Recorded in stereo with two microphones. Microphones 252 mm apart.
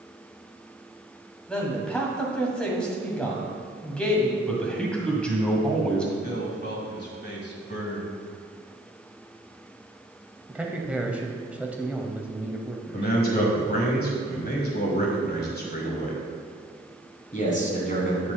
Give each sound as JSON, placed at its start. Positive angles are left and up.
{"t": 1.5, "sound": "a man speaking", "side_deg": 5, "distance_m": 1.7}
{"t": 4.5, "sound": "a man speaking", "side_deg": 5, "distance_m": 1.9}
{"t": 6.2, "sound": "a man speaking", "side_deg": 45, "distance_m": 1.8}
{"t": 10.5, "sound": "a man speaking", "side_deg": -5, "distance_m": 1.0}
{"t": 12.9, "sound": "a man speaking", "side_deg": 40, "distance_m": 1.8}
{"t": 17.3, "sound": "a man speaking", "side_deg": 30, "distance_m": 1.9}